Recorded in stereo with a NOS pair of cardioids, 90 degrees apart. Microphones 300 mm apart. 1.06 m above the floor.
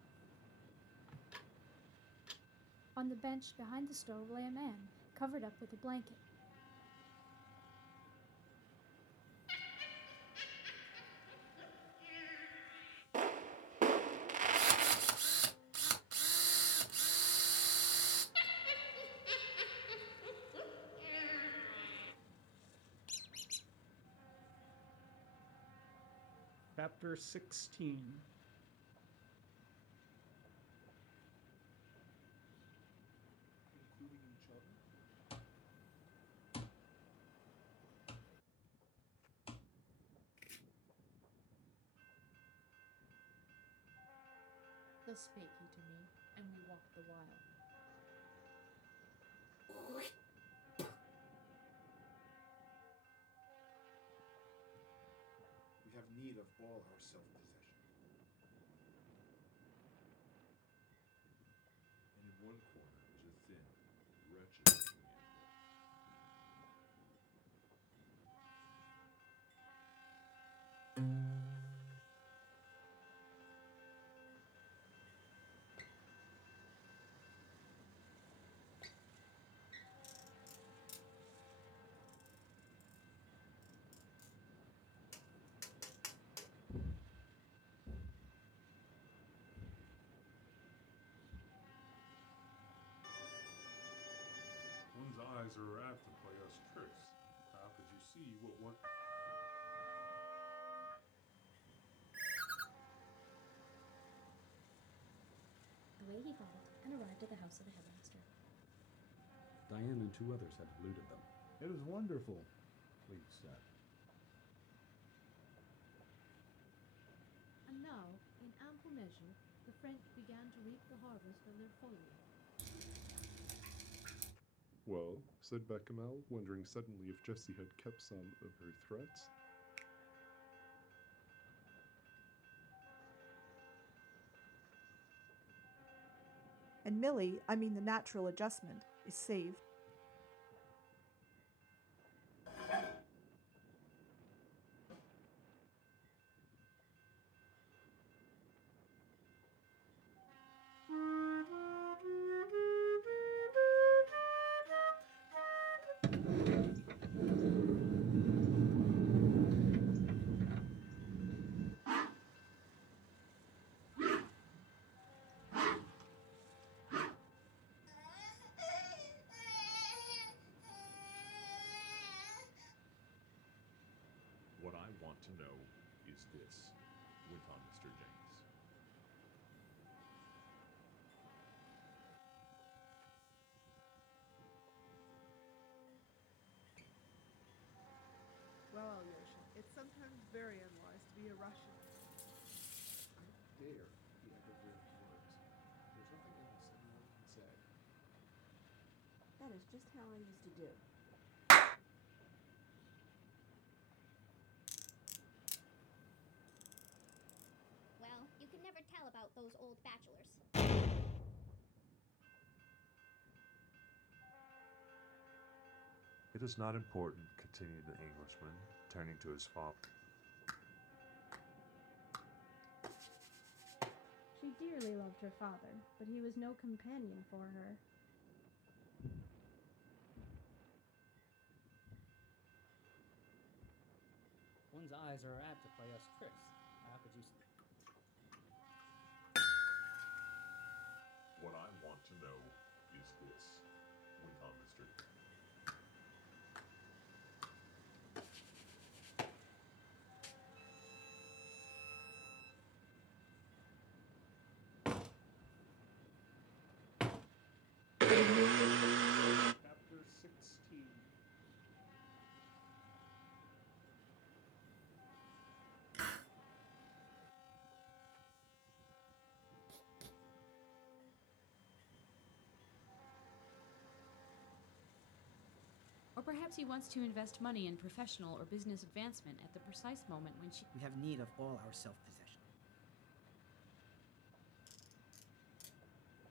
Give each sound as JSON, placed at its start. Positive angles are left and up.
{"t": 1.1, "sound": "ticking", "azimuth_deg": -5, "distance_m": 1.8}
{"t": 3.0, "sound": "a woman speaking", "azimuth_deg": -10, "distance_m": 0.9}
{"t": 9.5, "sound": "laughter", "azimuth_deg": 45, "distance_m": 3.0}
{"t": 13.1, "sound": "a pop", "azimuth_deg": -30, "distance_m": 0.6}
{"t": 14.5, "sound": "a drill", "azimuth_deg": -55, "distance_m": 1.9}
{"t": 18.4, "sound": "laughter", "azimuth_deg": 15, "distance_m": 0.9}
{"t": 23.1, "sound": "a squeak", "azimuth_deg": 25, "distance_m": 0.7}
{"t": 26.8, "sound": "a man speaking", "azimuth_deg": -40, "distance_m": 1.1}
{"t": 33.7, "sound": "a man speaking", "azimuth_deg": 30, "distance_m": 2.0}
{"t": 35.3, "sound": "an alarm clock", "azimuth_deg": 20, "distance_m": 1.0}
{"t": 40.4, "sound": "chopping", "azimuth_deg": 40, "distance_m": 3.0}
{"t": 45.1, "sound": "a woman speaking", "azimuth_deg": -35, "distance_m": 1.5}
{"t": 49.7, "sound": "throat clearing", "azimuth_deg": 20, "distance_m": 2.0}
{"t": 55.8, "sound": "a man speaking", "azimuth_deg": 30, "distance_m": 2.5}
{"t": 62.1, "sound": "a man speaking", "azimuth_deg": 45, "distance_m": 2.5}
{"t": 64.7, "sound": "breaking glass", "azimuth_deg": 65, "distance_m": 0.7}
{"t": 71.0, "sound": "a guitar", "azimuth_deg": -5, "distance_m": 1.2}
{"t": 75.8, "sound": "a squeak", "azimuth_deg": 15, "distance_m": 2.0}
{"t": 80.0, "sound": "cutlery clinking", "azimuth_deg": 55, "distance_m": 2.5}
{"t": 85.1, "sound": "tapping", "azimuth_deg": 10, "distance_m": 2.0}
{"t": 86.7, "sound": "breathing", "azimuth_deg": 15, "distance_m": 1.7}
{"t": 93.0, "sound": "a violin", "azimuth_deg": 45, "distance_m": 2.5}
{"t": 94.9, "sound": "a man speaking", "azimuth_deg": 70, "distance_m": 1.8}
{"t": 98.8, "sound": "a trumpet", "azimuth_deg": -10, "distance_m": 1.2}
{"t": 102.1, "sound": "a ringtone", "azimuth_deg": -5, "distance_m": 0.9}
{"t": 106.0, "sound": "a woman speaking", "azimuth_deg": -35, "distance_m": 1.4}
{"t": 109.7, "sound": "a man speaking", "azimuth_deg": 50, "distance_m": 0.7}
{"t": 111.6, "sound": "a man speaking", "azimuth_deg": 10, "distance_m": 0.8}
{"t": 117.7, "sound": "a woman speaking", "azimuth_deg": 50, "distance_m": 0.7}
{"t": 122.6, "sound": "dripping", "azimuth_deg": -40, "distance_m": 2.0}
{"t": 124.9, "sound": "a man speaking", "azimuth_deg": 0, "distance_m": 0.9}
{"t": 129.8, "sound": "a finger snap", "azimuth_deg": -35, "distance_m": 0.6}
{"t": 136.8, "sound": "a woman speaking", "azimuth_deg": -10, "distance_m": 0.6}
{"t": 142.5, "sound": "dishes clattering", "azimuth_deg": 50, "distance_m": 3.0}
{"t": 144.9, "sound": "a snare drum", "azimuth_deg": 50, "distance_m": 3.0}
{"t": 150.9, "sound": "a flute", "azimuth_deg": -45, "distance_m": 0.9}
{"t": 156.0, "sound": "a sliding door", "azimuth_deg": -35, "distance_m": 0.6}
{"t": 161.9, "sound": "a whoosh", "azimuth_deg": -50, "distance_m": 1.5}
{"t": 167.9, "sound": "a baby crying", "azimuth_deg": 50, "distance_m": 2.0}
{"t": 174.6, "sound": "a man speaking", "azimuth_deg": -35, "distance_m": 0.7}
{"t": 186.8, "sound": "a squeak", "azimuth_deg": 55, "distance_m": 3.0}
{"t": 188.7, "sound": "a woman speaking", "azimuth_deg": 40, "distance_m": 0.9}
{"t": 191.8, "sound": "a running tap", "azimuth_deg": 50, "distance_m": 2.5}
{"t": 193.2, "sound": "a man speaking", "azimuth_deg": 65, "distance_m": 2.5}
{"t": 199.4, "sound": "a woman speaking", "azimuth_deg": 10, "distance_m": 1.1}
{"t": 201.5, "sound": "a clap", "azimuth_deg": -65, "distance_m": 0.5}
{"t": 204.7, "sound": "cutlery clinking", "azimuth_deg": 45, "distance_m": 0.7}
{"t": 208.0, "sound": "a woman speaking", "azimuth_deg": 25, "distance_m": 1.0}
{"t": 210.5, "sound": "an explosion", "azimuth_deg": 20, "distance_m": 0.6}
{"t": 216.3, "sound": "a man speaking", "azimuth_deg": -10, "distance_m": 0.8}
{"t": 219.8, "sound": "a clap", "azimuth_deg": -10, "distance_m": 1.2}
{"t": 224.3, "sound": "a woman speaking", "azimuth_deg": 35, "distance_m": 0.7}
{"t": 229.0, "sound": "breathing", "azimuth_deg": 45, "distance_m": 1.0}
{"t": 234.7, "sound": "a man speaking", "azimuth_deg": 20, "distance_m": 1.1}
{"t": 237.4, "sound": "a running tap", "azimuth_deg": 40, "distance_m": 2.0}
{"t": 239.3, "sound": "a chime", "azimuth_deg": 65, "distance_m": 1.8}
{"t": 241.4, "sound": "a man speaking", "azimuth_deg": 45, "distance_m": 2.5}
{"t": 245.0, "sound": "a clap", "azimuth_deg": 55, "distance_m": 1.9}
{"t": 250.6, "sound": "a violin", "azimuth_deg": -55, "distance_m": 2.0}
{"t": 254.8, "sound": "a door slam", "azimuth_deg": -5, "distance_m": 0.7}
{"t": 258.0, "sound": "a blender", "azimuth_deg": -45, "distance_m": 0.6}
{"t": 259.6, "sound": "a man speaking", "azimuth_deg": 30, "distance_m": 2.0}
{"t": 265.9, "sound": "a hiss", "azimuth_deg": -50, "distance_m": 1.7}
{"t": 269.7, "sound": "writing", "azimuth_deg": -40, "distance_m": 1.4}
{"t": 276.2, "sound": "a woman speaking", "azimuth_deg": 70, "distance_m": 0.8}
{"t": 280.7, "sound": "a man speaking", "azimuth_deg": -50, "distance_m": 0.8}
{"t": 284.7, "sound": "cutlery clinking", "azimuth_deg": 50, "distance_m": 1.5}